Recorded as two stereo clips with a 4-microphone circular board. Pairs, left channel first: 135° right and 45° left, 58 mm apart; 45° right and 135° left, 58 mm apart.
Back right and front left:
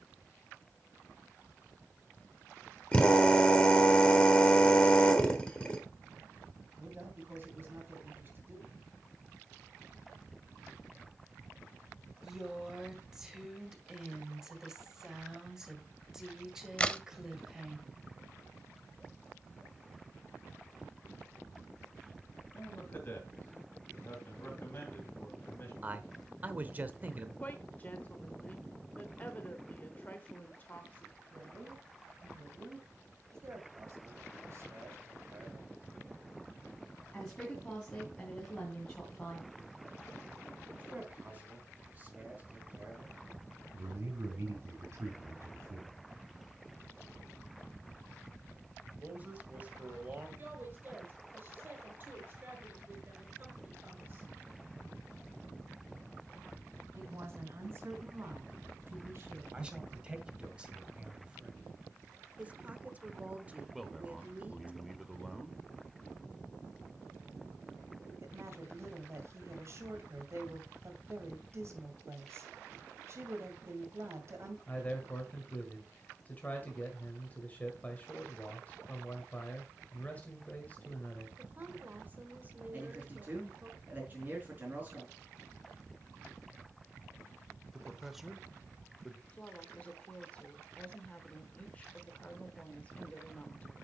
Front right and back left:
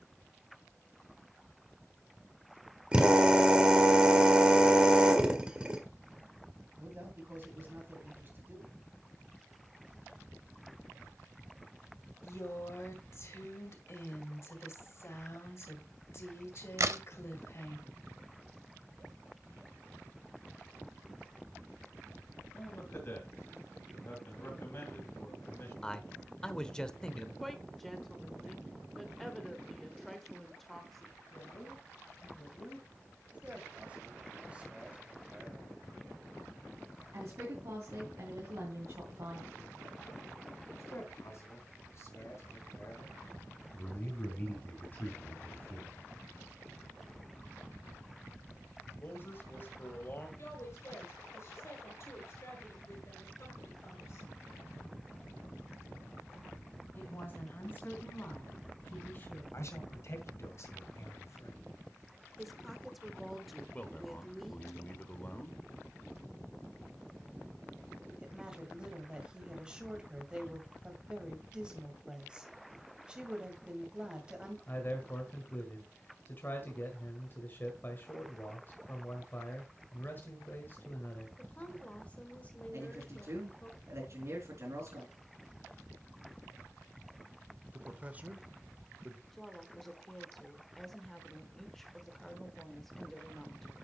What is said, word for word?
Because it was not their interest to do it. You're tuned in to the sounds of D J Cliffhanger. Oh, look at that. You have been recommended for commission. I, I was just thinking of... Quite gentlemanly, but evidently a trifle intoxicated. And a sprig of parsley and a little onion chopped fine. Is that possible? Smashed with garlic. The remainder immediately retreat into the fort. Moses was for a long... He always was, because he said I'm too extravagant with them when company comes. It was an unspoken lie, to be sure. I shall protect you, Dulcie, and be free. His pockets were bulging well, with on. meat. Will you leave it alone? It mattered little that he had assured her they were a very dismal place. She would have been glad to un- I therefore concluded to try to get him to the ship by short walks from one fire and resting place to another. The plum blossoms lingered fifty-two, and engineered for General Scott. The professor? The Florlock was appealed to as inhabiting each of the cardinal points in Billy Mountain.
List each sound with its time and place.
2.9 s a drill: straight behind, 1.5 m
6.8 s a man speaking: 90° left, 3 m
12.2 s a woman speaking: 30° right, 2 m
16.8 s a crack: 155° left, 0.7 m
22.5 s a man speaking: 90° right, 2.5 m
25.8 s a man speaking: 25° left, 1.0 m
27.4 s a woman speaking: 130° right, 1.1 m
31.3 s a woman speaking: 15° right, 3 m
33.3 s a man speaking: 75° left, 2.5 m
37.1 s a woman speaking: 150° left, 2.5 m
40.8 s a man speaking: 10° right, 3 m
43.7 s a man speaking: 10° left, 4 m
48.9 s a man speaking: 5° right, 2 m
50.4 s a woman speaking: 10° right, 5 m
57.0 s a woman speaking: 5° left, 3 m
59.5 s a man speaking: 25° right, 2 m
62.4 s a woman speaking: 50° left, 0.9 m
63.7 s a man speaking: 40° right, 1.0 m
68.2 s a woman speaking: 65° left, 2 m
74.7 s a man speaking: 80° right, 1.9 m
81.4 s a woman speaking: 10° left, 1.0 m
82.7 s a man speaking: 105° left, 4.5 m
87.7 s a man speaking: 125° left, 1.0 m
89.3 s a woman speaking: 125° right, 1.5 m